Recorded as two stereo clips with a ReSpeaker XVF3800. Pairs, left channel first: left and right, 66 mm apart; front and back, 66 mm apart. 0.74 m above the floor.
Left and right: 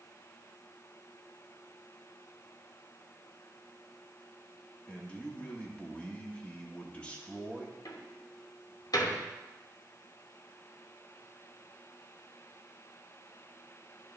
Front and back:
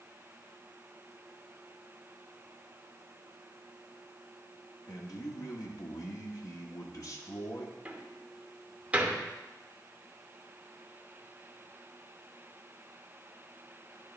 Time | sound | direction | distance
4.9 | a man speaking | 20° left | 1.3 m
7.8 | a door slam | 110° left | 1.0 m